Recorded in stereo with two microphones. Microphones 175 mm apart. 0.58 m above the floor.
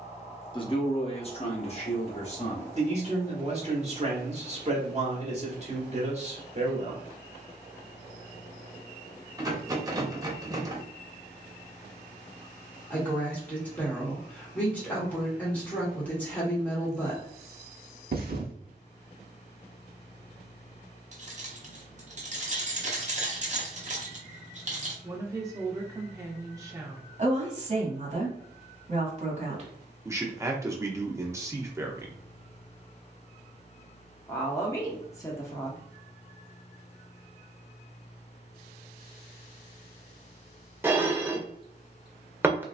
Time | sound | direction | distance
0.5 | a man speaking | 30° left (ahead or behind) | 0.7 m
2.7 | a man speaking | 40° right (ahead or behind) | 1.3 m
9.4 | a rattle | 20° right (ahead or behind) | 0.6 m
12.9 | a woman speaking | 10° left (ahead or behind) | 1.5 m
18.1 | a thud | 60° right (ahead or behind) | 0.7 m
21.1 | keys jangling | 45° right (ahead or behind) | 0.8 m
25.0 | a woman speaking | 20° right (ahead or behind) | 0.6 m
27.2 | a woman speaking | 40° right (ahead or behind) | 1.5 m
30.1 | a man speaking | 15° right (ahead or behind) | 0.6 m
34.3 | a woman speaking | 15° left (ahead or behind) | 0.7 m
40.8 | dishes clattering | 15° right (ahead or behind) | 0.6 m